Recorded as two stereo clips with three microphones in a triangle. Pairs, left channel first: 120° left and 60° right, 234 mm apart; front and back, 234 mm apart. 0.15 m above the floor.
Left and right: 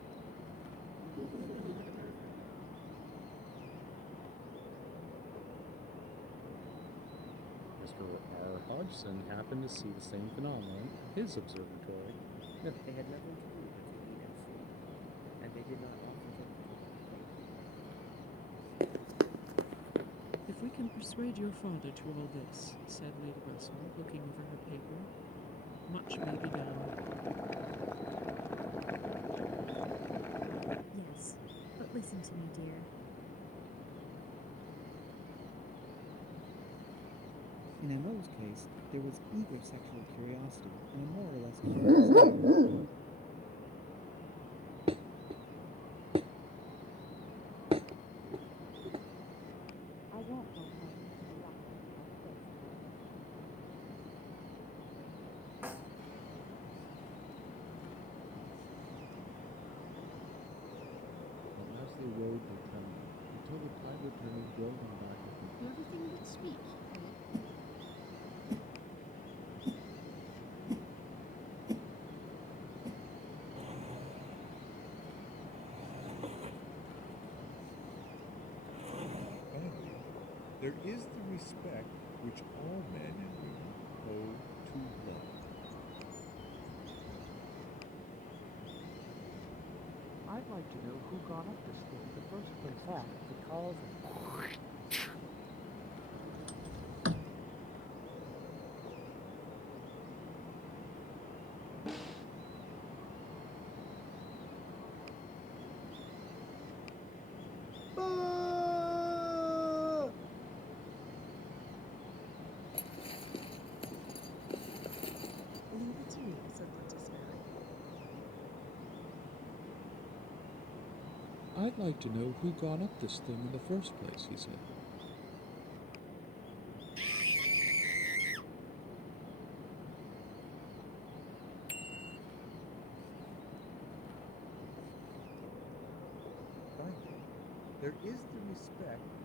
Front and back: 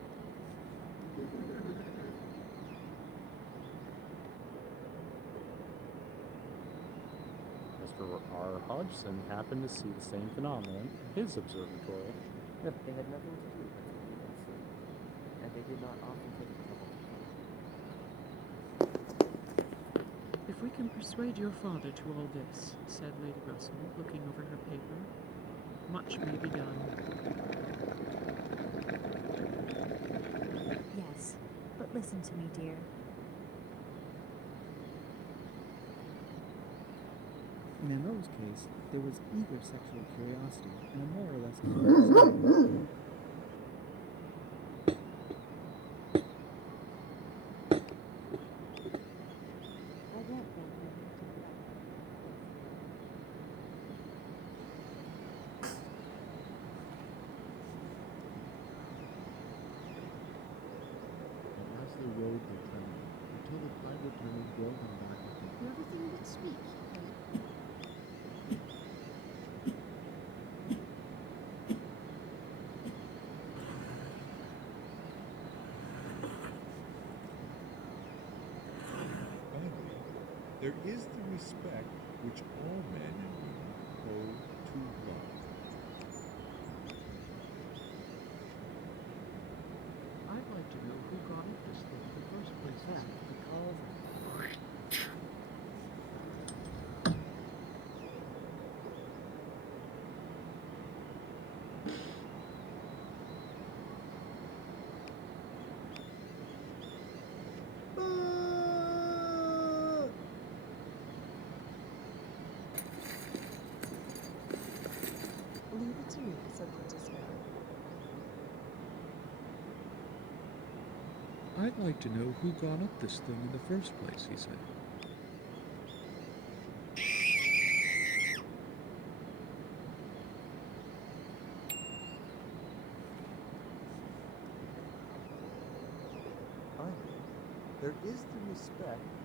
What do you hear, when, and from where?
1.0 s laughter: 15° left; by 2.7 s 45° right
7.8 s a man speaking: 100° right
12.9 s a man speaking: 75° left
18.8 s running footsteps: 105° right; by 20.4 s 10° right
20.5 s a woman speaking: 95° left
26.1 s boiling: 40° left
30.9 s a woman speaking: 85° left
37.8 s a man speaking: 115° right
41.6 s a dog barking: 15° right
44.9 s dishes clattering: 120° right
50.1 s a woman speaking: 50° left
55.6 s a snare drum: 25° left
61.6 s a man speaking: 20° right
65.6 s a woman speaking: 140° left
67.3 s a whoosh: 15° left
73.6 s a drawer: 5° left
79.5 s a man speaking: 155° left
84.7 s a bird: 100° left
90.3 s a woman speaking: 20° left
92.6 s a man speaking: 20° left
94.0 s throat clearing: 30° left
96.1 s a sliding door: 30° right
101.9 s a snare drum: 30° left
108.0 s a scream: 30° left
112.7 s dishes clattering: straight behind
115.7 s a woman speaking: 95° right
121.5 s a woman speaking: straight ahead
127.0 s a scream: 55° right
131.7 s a bicycle bell: 110° left
136.8 s a man speaking: 75° left